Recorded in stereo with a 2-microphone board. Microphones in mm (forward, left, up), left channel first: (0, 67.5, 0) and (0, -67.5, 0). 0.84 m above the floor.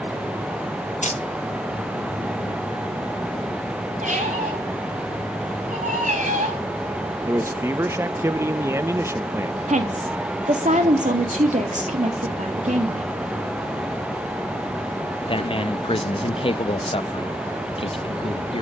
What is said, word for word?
There was feverish activity in the ammunition plant. Hence, the silence on the two decks connected by the gangway. That man in prison is incapable of suffering. Just for good.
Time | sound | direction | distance
1.0 | a camera shutter | 60° left (ahead or behind) | 1.3 m
4.0 | a squeak | 70° right (ahead or behind) | 4 m
7.3 | a man speaking | 20° right (ahead or behind) | 0.5 m
9.7 | a woman speaking | 65° right (ahead or behind) | 2 m
15.2 | a man speaking | 40° left (ahead or behind) | 0.6 m